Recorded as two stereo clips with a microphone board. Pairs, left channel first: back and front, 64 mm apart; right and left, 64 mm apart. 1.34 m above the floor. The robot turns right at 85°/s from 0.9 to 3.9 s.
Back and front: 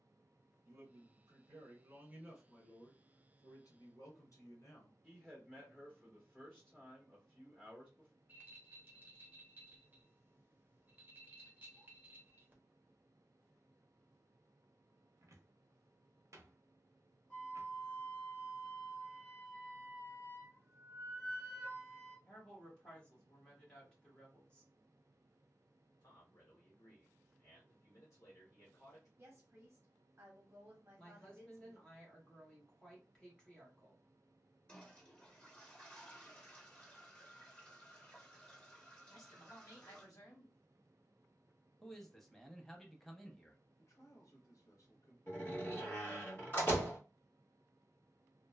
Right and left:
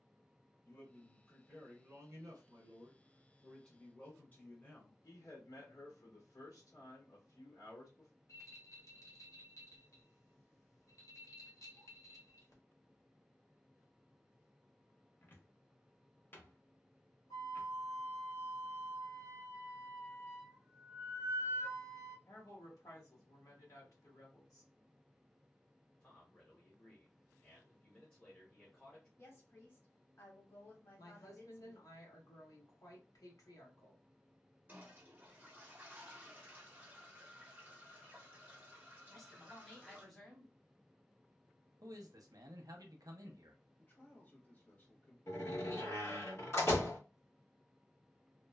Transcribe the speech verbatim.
You have been preparing long enough, my lord, for it to be welcome to you now. He had met her for the first time a few hours before. Terrible reprisals were meted out to the rebels. Tom readily agreed, and a few minutes later he had caught it. Yes, priest. I will go with my, my father. My husband and I are growing quite patriarchal. Mister Mahoney, I presume? Who is this man, and how did he come in here? The trials with this vessel continue.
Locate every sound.
0.7 s a man speaking: 45° right, 1.4 m; by 4.9 s 150° right, 1.4 m
5.0 s a man speaking: 105° right, 1.7 m
8.3 s a rattle: 65° right, 0.9 m
15.2 s a cupboard door: 35° right, 0.6 m
17.3 s a flute: 110° right, 1.4 m
22.3 s a woman speaking: 105° right, 1.7 m
26.0 s a man speaking: 150° right, 1.0 m
29.2 s a woman speaking: 55° right, 1.0 m
31.0 s a woman speaking: 105° right, 1.2 m
34.7 s a toilet flushing: 125° left, 0.9 m
39.1 s a man speaking: 170° right, 1.0 m
41.8 s a man speaking: 95° left, 0.6 m
43.8 s a man speaking: 150° right, 1.1 m
45.3 s a door slam: 125° right, 1.7 m